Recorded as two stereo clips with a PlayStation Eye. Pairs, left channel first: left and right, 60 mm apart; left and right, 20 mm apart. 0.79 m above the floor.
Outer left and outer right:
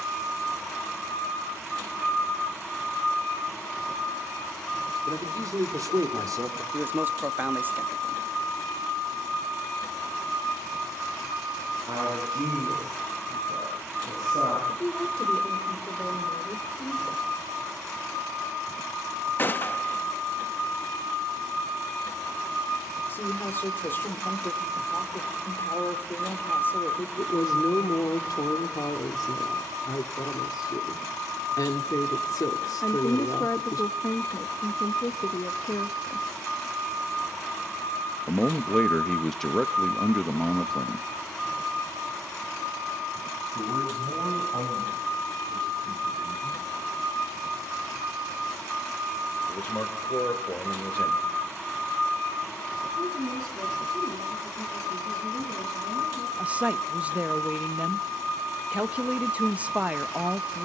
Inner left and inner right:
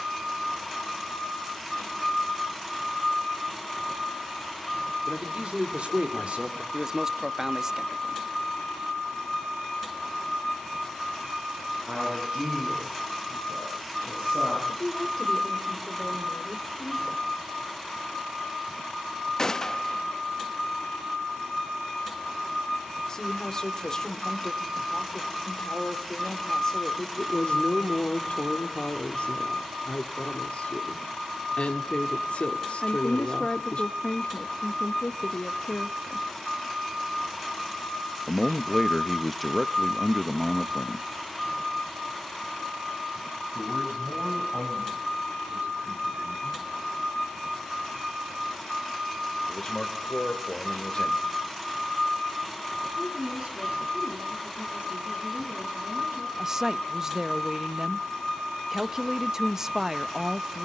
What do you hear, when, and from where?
5.1 s a man speaking: 60° right (ahead or behind), 2.5 m
6.7 s a man speaking: 30° right (ahead or behind), 0.8 m
11.9 s a man speaking: 65° right (ahead or behind), 9.5 m
14.7 s a woman speaking: 15° left (ahead or behind), 2.5 m
19.4 s a gunshot: 30° left (ahead or behind), 0.6 m
23.1 s a woman speaking: 30° left (ahead or behind), 2.5 m
27.2 s a woman speaking: 65° left (ahead or behind), 1.5 m
32.8 s a woman speaking: 40° left (ahead or behind), 0.8 m
38.3 s a man speaking: 5° left (ahead or behind), 0.5 m
43.5 s a man speaking: 85° right, 4.5 m
49.5 s a man speaking: 30° left (ahead or behind), 2.5 m
53.0 s a woman speaking: 75° right (ahead or behind), 7.5 m
56.4 s a woman speaking: 20° right (ahead or behind), 0.6 m